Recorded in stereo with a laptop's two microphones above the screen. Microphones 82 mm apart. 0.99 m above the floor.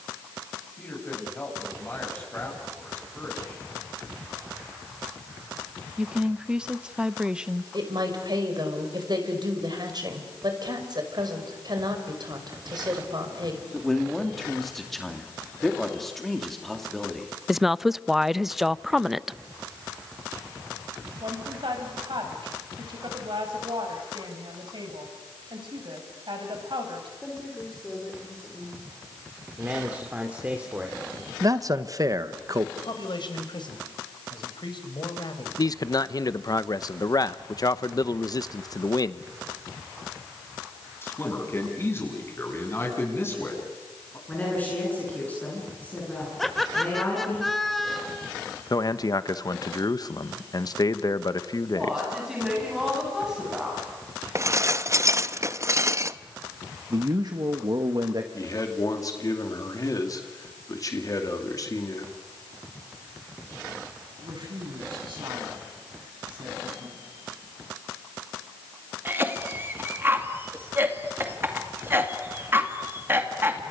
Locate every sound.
0.8 s a man speaking: 30° left (ahead or behind), 8 m
6.0 s a woman speaking: 10° right (ahead or behind), 0.6 m
7.7 s a woman speaking: 60° right (ahead or behind), 5 m
13.7 s a man speaking: 5° left (ahead or behind), 2 m
17.5 s a woman speaking: 5° right (ahead or behind), 0.6 m
21.2 s a woman speaking: 75° right (ahead or behind), 6.5 m
27.2 s a woman speaking: 10° left (ahead or behind), 3.5 m
29.6 s a man speaking: 20° right (ahead or behind), 3 m
31.4 s a man speaking: 45° right (ahead or behind), 1.1 m
32.8 s a man speaking: 65° left (ahead or behind), 4 m
35.6 s a man speaking: 50° left (ahead or behind), 0.7 m
41.0 s a man speaking: 30° left (ahead or behind), 7.5 m
44.3 s a woman speaking: 20° left (ahead or behind), 9.5 m
46.4 s laughter: centre (ahead or behind), 3.5 m
48.7 s a man speaking: 50° left (ahead or behind), 1.1 m
51.7 s a woman speaking: 5° right (ahead or behind), 9 m
54.4 s dishes clattering: 35° right (ahead or behind), 0.7 m
56.9 s a man speaking: 55° right (ahead or behind), 1.3 m
58.3 s a man speaking: 45° left (ahead or behind), 2.5 m
64.2 s a woman speaking: 70° right (ahead or behind), 7.5 m
69.0 s a cough: 25° right (ahead or behind), 2 m